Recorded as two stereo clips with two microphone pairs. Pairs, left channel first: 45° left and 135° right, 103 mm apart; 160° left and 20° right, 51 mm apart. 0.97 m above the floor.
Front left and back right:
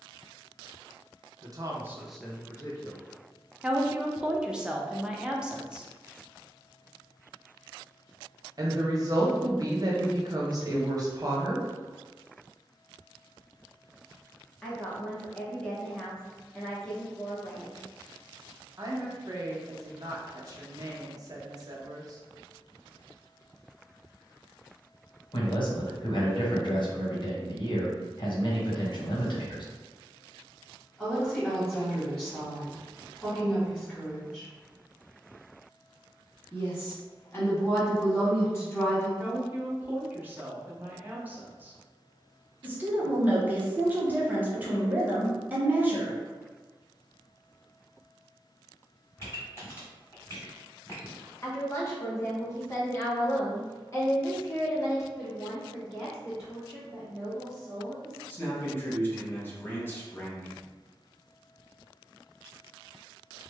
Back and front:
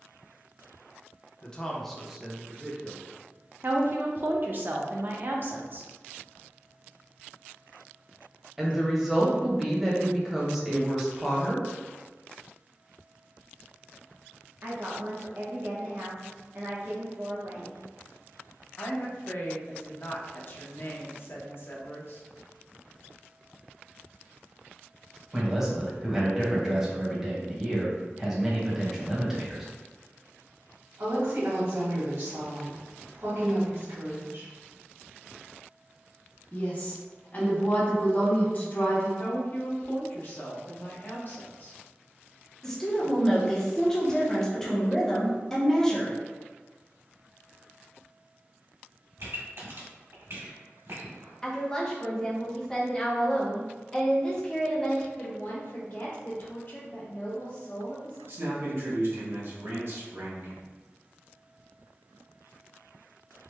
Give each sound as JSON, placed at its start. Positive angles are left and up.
{"t": 1.4, "sound": "a man speaking", "azimuth_deg": -145, "distance_m": 0.7}
{"t": 3.6, "sound": "a woman speaking", "azimuth_deg": -55, "distance_m": 0.5}
{"t": 8.6, "sound": "a woman speaking", "azimuth_deg": -105, "distance_m": 0.8}
{"t": 14.6, "sound": "a woman speaking", "azimuth_deg": -35, "distance_m": 0.7}
{"t": 18.8, "sound": "a woman speaking", "azimuth_deg": 180, "distance_m": 0.7}
{"t": 25.3, "sound": "a man speaking", "azimuth_deg": 60, "distance_m": 1.0}
{"t": 31.0, "sound": "a woman speaking", "azimuth_deg": -45, "distance_m": 1.6}
{"t": 36.5, "sound": "a woman speaking", "azimuth_deg": 105, "distance_m": 1.2}
{"t": 39.2, "sound": "a woman speaking", "azimuth_deg": 160, "distance_m": 0.9}
{"t": 42.6, "sound": "a woman speaking", "azimuth_deg": -160, "distance_m": 0.8}
{"t": 49.2, "sound": "a pop", "azimuth_deg": -15, "distance_m": 1.7}
{"t": 51.4, "sound": "a woman speaking", "azimuth_deg": 90, "distance_m": 1.0}
{"t": 55.2, "sound": "a woman speaking", "azimuth_deg": 110, "distance_m": 1.1}
{"t": 58.3, "sound": "a man speaking", "azimuth_deg": -20, "distance_m": 1.0}